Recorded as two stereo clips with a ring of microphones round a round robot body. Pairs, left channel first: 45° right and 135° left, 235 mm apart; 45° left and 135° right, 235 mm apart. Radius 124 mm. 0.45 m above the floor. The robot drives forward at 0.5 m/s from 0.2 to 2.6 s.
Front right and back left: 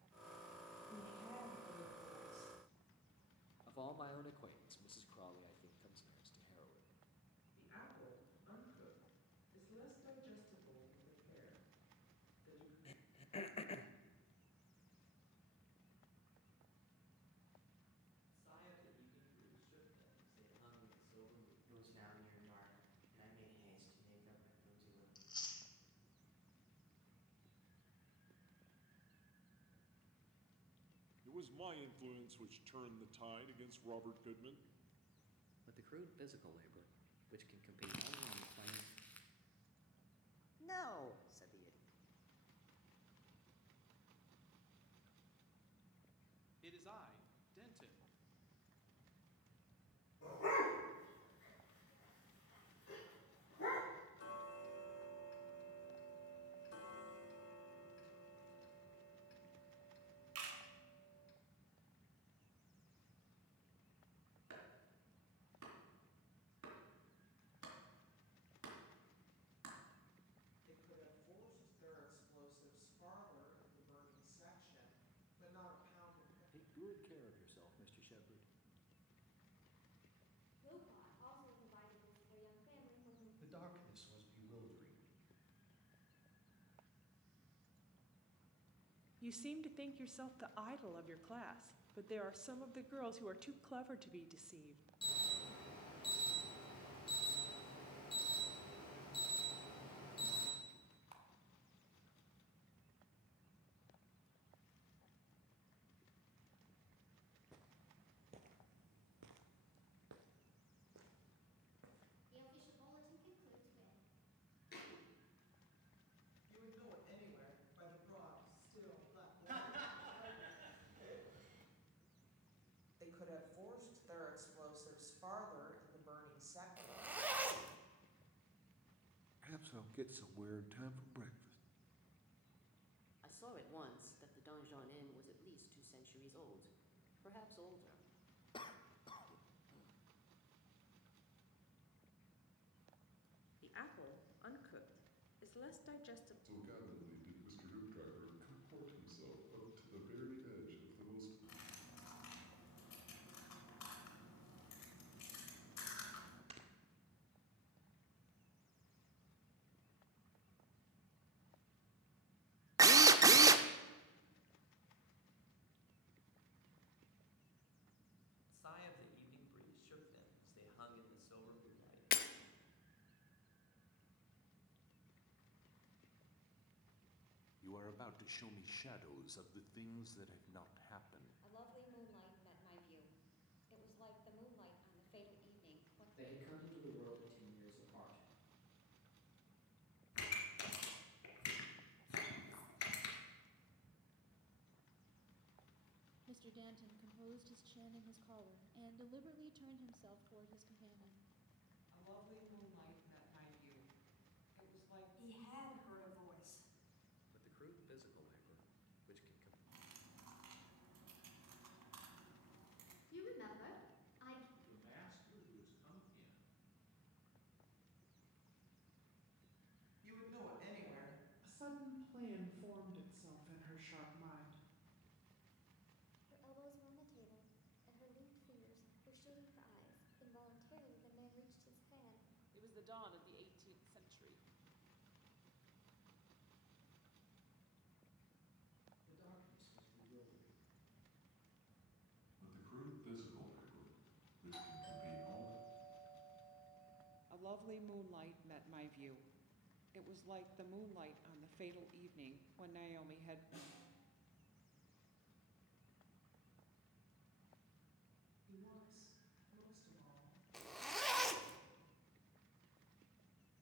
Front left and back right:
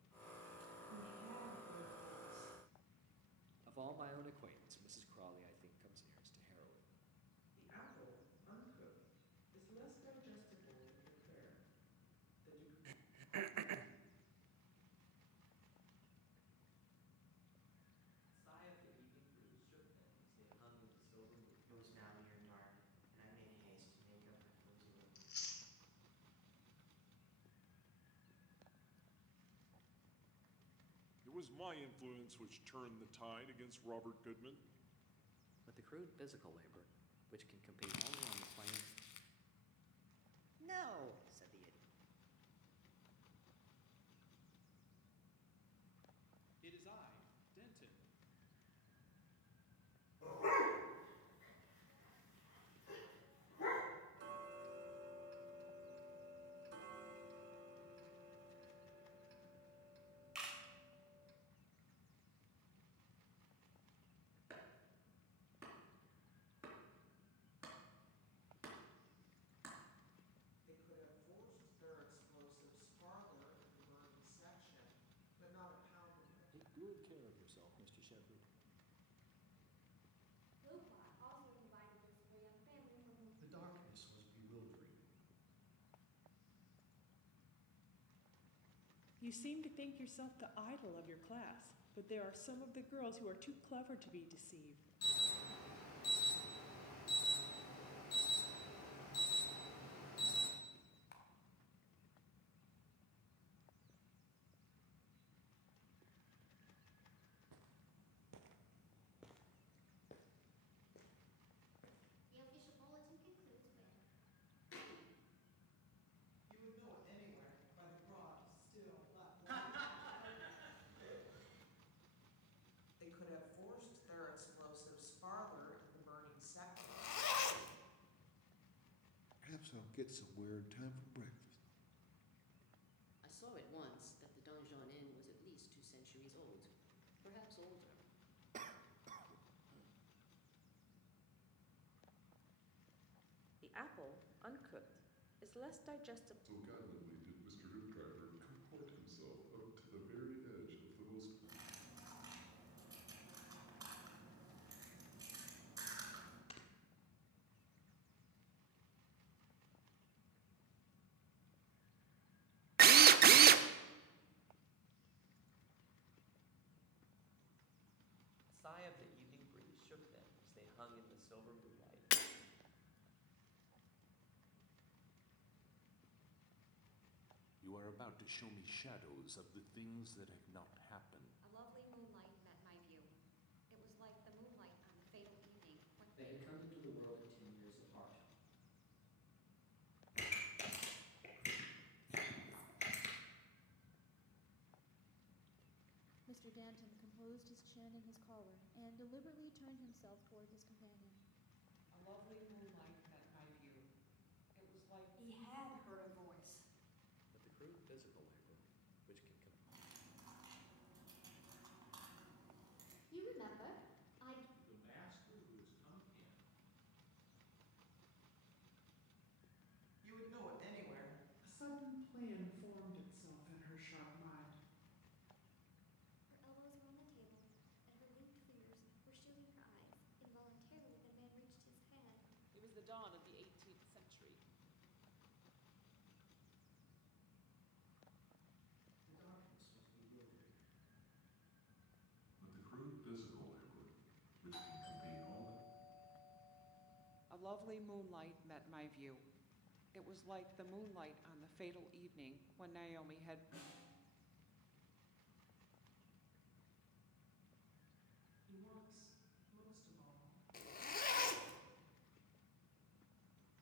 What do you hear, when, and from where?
0.9 s a woman speaking: 145° right, 2.5 m; by 2.6 s 150° right, 3.5 m
3.7 s a man speaking: 100° right, 1.0 m
7.6 s a woman speaking: straight ahead, 8 m
12.8 s throat clearing: 110° right, 0.6 m
18.3 s a man speaking: 20° left, 6.5 m
21.7 s a man speaking: 155° right, 4.5 m
25.1 s chewing: 20° left, 1.7 m
31.2 s a man speaking: 140° left, 0.7 m
35.7 s a man speaking: 135° left, 0.9 m
37.8 s crumpling: 40° left, 1.0 m
40.6 s a man speaking: 110° right, 0.8 m
46.6 s a man speaking: 50° left, 1.4 m
50.2 s a dog barking: straight ahead, 7.5 m
54.2 s ticking: 90° right, 1.4 m
60.4 s a camera shutter: 140° left, 3 m
64.5 s chopping: 145° left, 4.5 m
70.7 s a woman speaking: 5° left, 8 m
76.5 s a man speaking: 115° right, 1.3 m
80.6 s a woman speaking: 100° right, 2 m
83.4 s a man speaking: 140° right, 3 m
89.2 s a woman speaking: 50° left, 0.9 m
95.0 s an alarm: 25° left, 5.5 m
101.1 s a camera shutter: 80° left, 2.0 m
107.5 s footsteps: 135° right, 1.3 m; by 112.2 s 90° left, 3 m
112.3 s a woman speaking: 160° right, 5 m
114.7 s a thud: 10° left, 4.5 m
116.5 s a woman speaking: 10° right, 6.5 m
119.5 s laughter: 170° right, 3 m
123.0 s a woman speaking: 60° left, 3 m
126.8 s a zipper: 50° left, 0.9 m
129.4 s a man speaking: 60° left, 0.9 m
133.2 s a woman speaking: 35° left, 1.6 m
138.5 s a cough: 100° right, 1.1 m
143.6 s a woman speaking: 50° right, 1.2 m
146.4 s a man speaking: 175° right, 3 m
151.4 s cutlery clinking: 60° right, 3 m
156.5 s snoring: 90° left, 1.5 m
162.8 s a drill: 155° right, 0.8 m
168.5 s a man speaking: 50° right, 2 m
172.1 s breaking glass: 10° left, 0.7 m
177.6 s a man speaking: 5° left, 0.7 m
181.4 s a woman speaking: 110° right, 1.8 m
186.2 s a man speaking: 5° left, 8.5 m
190.1 s a pop: 15° right, 2.5 m
196.3 s a woman speaking: 100° left, 0.9 m
201.9 s a woman speaking: 10° right, 3.5 m
205.2 s a woman speaking: 40° right, 3.5 m
207.3 s a man speaking: 5° right, 1.5 m
209.7 s cutlery clinking: 150° left, 2 m
213.1 s a woman speaking: 20° right, 1.9 m
214.6 s a man speaking: 30° left, 6.5 m
220.0 s a woman speaking: 175° right, 4 m
221.4 s a woman speaking: 75° left, 2 m
226.3 s a woman speaking: 30° left, 1.8 m
232.5 s a woman speaking: straight behind, 0.9 m
239.1 s a man speaking: 20° left, 6.5 m
242.4 s a man speaking: 65° left, 4 m
244.5 s a doorbell: 25° left, 8 m
247.3 s a woman speaking: 140° left, 0.8 m
253.5 s a snare drum: 15° left, 7 m
258.5 s a woman speaking: 175° right, 5.5 m
260.5 s a zipper: 45° left, 1.1 m